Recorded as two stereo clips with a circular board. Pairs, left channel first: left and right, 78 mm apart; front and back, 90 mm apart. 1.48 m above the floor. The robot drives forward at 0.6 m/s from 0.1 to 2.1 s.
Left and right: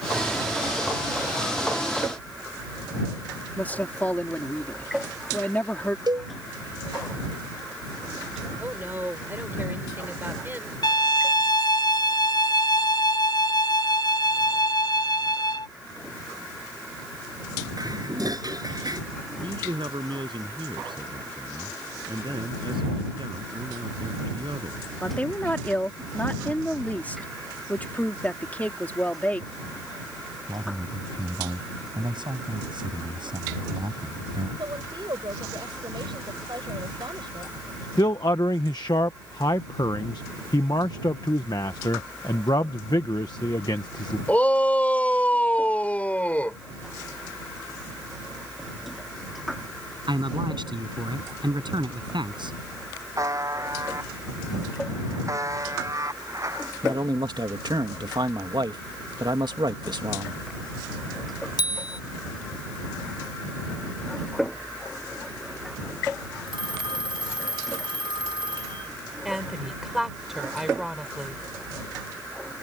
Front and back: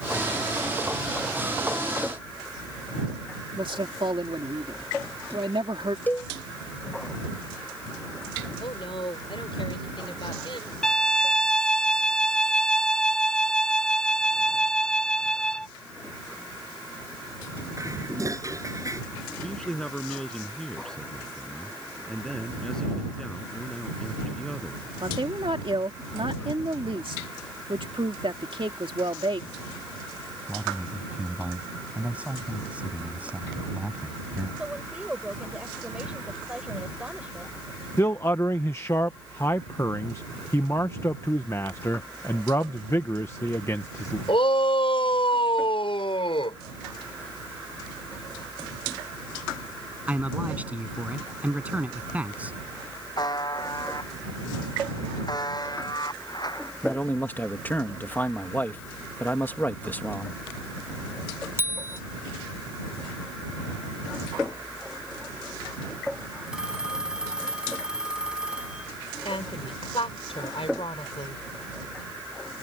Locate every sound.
3.6 s a man speaking: 160° left
6.1 s a cowbell: 70° right
8.6 s a woman speaking: 25° right
10.8 s a violin: 80° left
17.8 s dishes clattering: 125° right
19.4 s a man speaking: 85° right
25.0 s a woman speaking: 160° left
30.5 s a man speaking: 105° right
34.6 s a woman speaking: 105° right
38.0 s a man speaking: 60° left
44.3 s a shout: 20° left
50.1 s a man speaking: 105° right
53.2 s a buzzer: 45° right
56.8 s a man speaking: 70° right
61.6 s a bicycle bell: 115° left
66.5 s a phone ringing: 100° right
69.2 s a woman speaking: 5° right